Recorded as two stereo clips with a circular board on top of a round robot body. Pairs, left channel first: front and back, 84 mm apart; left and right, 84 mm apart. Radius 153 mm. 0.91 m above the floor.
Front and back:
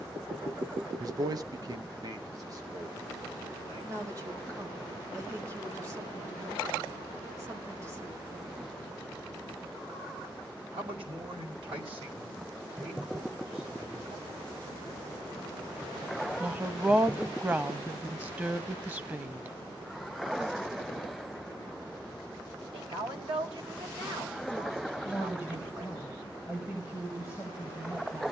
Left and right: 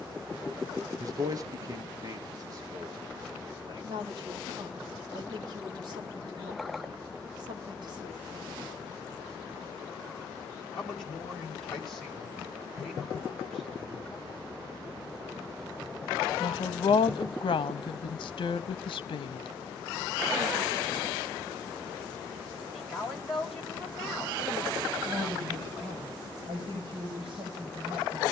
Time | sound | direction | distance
1.0 | a man speaking | 135° right | 0.6 m
3.8 | a woman speaking | 125° right | 4 m
10.7 | a man speaking | 175° left | 5 m
16.4 | a woman speaking | 110° left | 1.0 m
22.7 | a woman speaking | straight behind | 4.5 m
25.0 | a woman speaking | 110° right | 5.5 m